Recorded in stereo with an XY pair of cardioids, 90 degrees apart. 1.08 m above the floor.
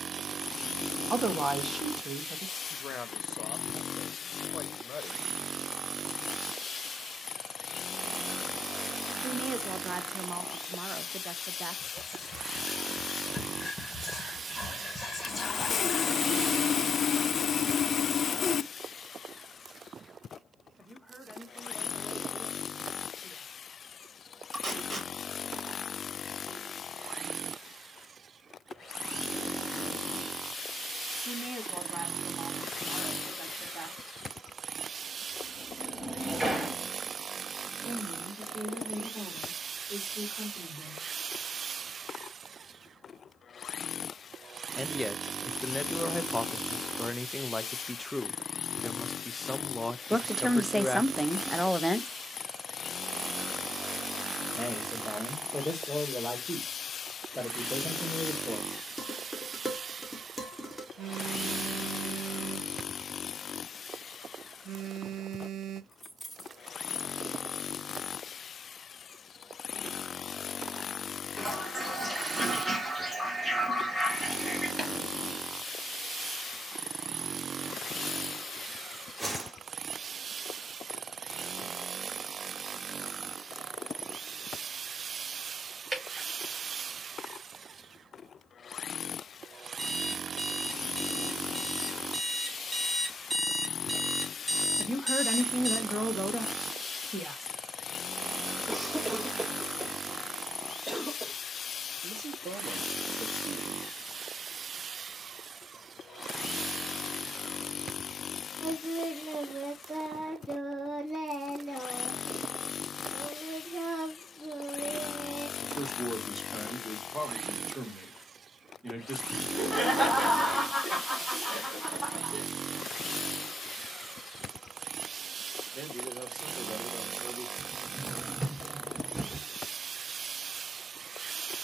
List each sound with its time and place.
1.1 s a woman speaking: 40° right, 1.2 m
2.7 s a man speaking: 60° left, 1.0 m
9.2 s a woman speaking: 45° right, 0.6 m
11.8 s whispering: 20° left, 1.4 m
15.2 s sawing: 50° left, 0.5 m
20.8 s a woman speaking: 5° right, 2.5 m
24.5 s tape being pulled: 45° right, 2 m
31.2 s a woman speaking: 40° right, 2.5 m
35.3 s a sliding door: 5° right, 5.5 m
37.8 s a woman speaking: 25° right, 3.5 m
44.8 s a man speaking: 10° left, 0.6 m
50.1 s a woman speaking: straight ahead, 0.7 m
54.5 s a man speaking: 5° left, 1.8 m
59.0 s dishes clattering: straight ahead, 1.7 m
61.0 s a phone buzzing: 70° right, 0.7 m
65.9 s keys jangling: 5° right, 5.5 m
71.4 s a toilet flushing: 5° right, 4.5 m
74.8 s tapping: 10° right, 3 m
79.2 s a whoosh: 15° right, 4.5 m
85.9 s dripping: 20° right, 4.5 m
89.8 s an alarm clock: 15° right, 5.5 m
94.8 s a woman speaking: 10° right, 1.5 m
98.7 s a cough: 20° right, 1.7 m
102.0 s a man speaking: 55° right, 1.1 m
108.6 s singing: 5° right, 4 m
115.6 s a man speaking: 10° right, 2 m
119.3 s laughter: 5° right, 4.5 m
125.7 s a man speaking: 40° right, 1.8 m
127.6 s a cupboard door: 20° right, 4 m